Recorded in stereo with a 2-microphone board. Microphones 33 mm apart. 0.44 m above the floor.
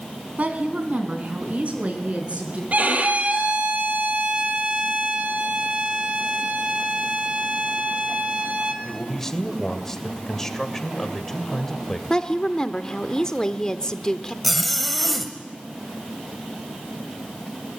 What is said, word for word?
But he remembered how easily he had subdued It will be seen at once that the construction of the two kinds of plates. But he remembered how easily he had subdued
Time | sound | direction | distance
0.4 | a woman speaking | 50° right (ahead or behind) | 3.5 m
2.7 | a violin | 55° right (ahead or behind) | 2.5 m
8.8 | a man speaking | 15° left (ahead or behind) | 2 m
12.1 | a woman speaking | 25° left (ahead or behind) | 1.0 m
14.4 | a zipper | centre (ahead or behind) | 1.8 m